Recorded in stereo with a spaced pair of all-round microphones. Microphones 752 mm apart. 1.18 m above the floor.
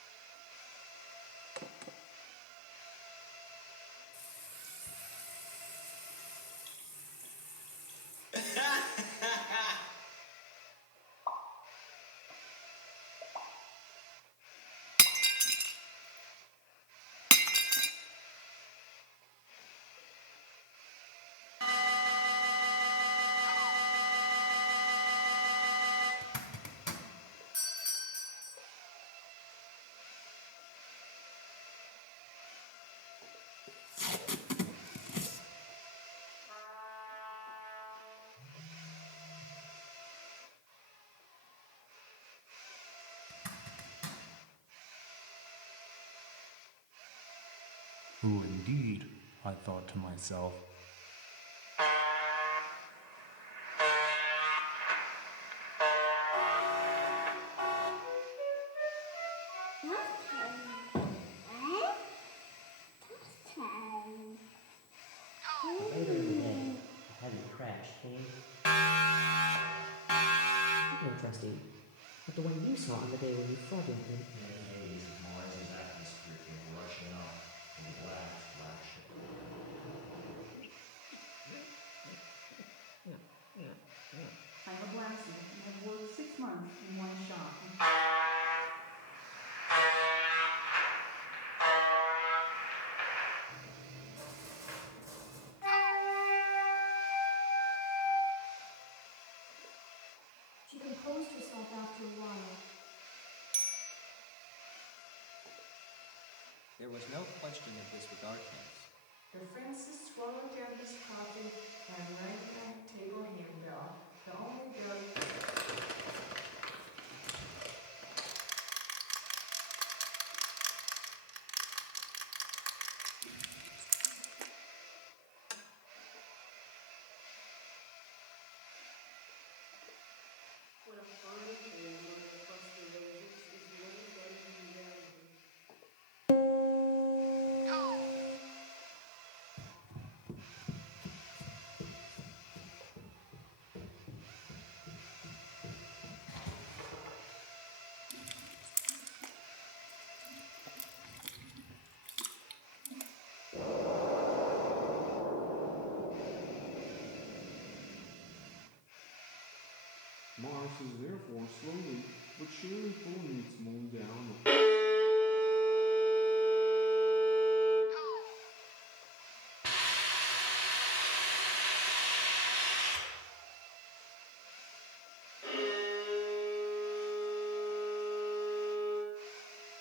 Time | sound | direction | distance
1.6 | a crack | 15° right (ahead or behind) | 0.7 m
4.1 | a running tap | 70° right (ahead or behind) | 4.5 m
8.3 | laughter | 55° left (ahead or behind) | 2 m
11.3 | a pop | 45° left (ahead or behind) | 1.9 m
15.0 | breaking glass | 25° right (ahead or behind) | 0.5 m
21.6 | an alarm | 20° left (ahead or behind) | 3 m
26.2 | a zipper | 35° left (ahead or behind) | 1.7 m
27.5 | a doorbell | 35° left (ahead or behind) | 7.5 m
33.7 | tape being pulled | 25° left (ahead or behind) | 0.8 m
36.5 | a trumpet | 60° left (ahead or behind) | 4 m
38.4 | a phone buzzing | 35° left (ahead or behind) | 4.5 m
43.3 | a zipper | 30° right (ahead or behind) | 2.5 m
48.2 | a man speaking | 40° right (ahead or behind) | 0.7 m
51.8 | a buzzer | 60° right (ahead or behind) | 1.6 m
56.3 | a buzzer | 60° left (ahead or behind) | 2.5 m
58.0 | a flute | 55° left (ahead or behind) | 8.5 m
59.8 | a child speaking | 5° left (ahead or behind) | 1.5 m
65.8 | a man speaking | 45° left (ahead or behind) | 1.5 m
68.7 | a siren | 55° left (ahead or behind) | 2 m
70.9 | a man speaking | 75° left (ahead or behind) | 1.3 m
74.3 | a man speaking | 45° left (ahead or behind) | 6.5 m
79.1 | boiling | 75° left (ahead or behind) | 5 m
80.5 | a squeak | 80° left | 0.9 m
84.7 | a woman speaking | 30° right (ahead or behind) | 2 m
87.8 | a buzzer | 20° left (ahead or behind) | 6 m
93.5 | chewing | 5° right (ahead or behind) | 2.5 m
95.6 | a flute | 40° left (ahead or behind) | 1.6 m
100.7 | a woman speaking | 70° left (ahead or behind) | 8.5 m
103.5 | a bicycle bell | 50° right (ahead or behind) | 2 m
106.8 | a man speaking | 40° left (ahead or behind) | 1.3 m
109.3 | a woman speaking | 25° right (ahead or behind) | 5.5 m
115.2 | crumpling | 20° right (ahead or behind) | 2 m
117.3 | ticking | 55° right (ahead or behind) | 1.3 m
123.2 | crushing | 75° right (ahead or behind) | 0.8 m
125.5 | tapping | 80° left | 1.3 m
130.8 | a woman speaking | 20° right (ahead or behind) | 4.5 m
136.3 | a piano | 60° left (ahead or behind) | 0.9 m
139.6 | running footsteps | 45° right (ahead or behind) | 1.7 m
146.3 | writing | 50° left (ahead or behind) | 5 m
148.1 | crushing | 25° right (ahead or behind) | 0.8 m
153.5 | an explosion | 60° left (ahead or behind) | 3.5 m
160.4 | a man speaking | 10° left (ahead or behind) | 1.7 m
164.4 | a violin | centre (ahead or behind) | 1.2 m
169.6 | a hiss | 60° right (ahead or behind) | 3.5 m
175.4 | a violin | 5° left (ahead or behind) | 7 m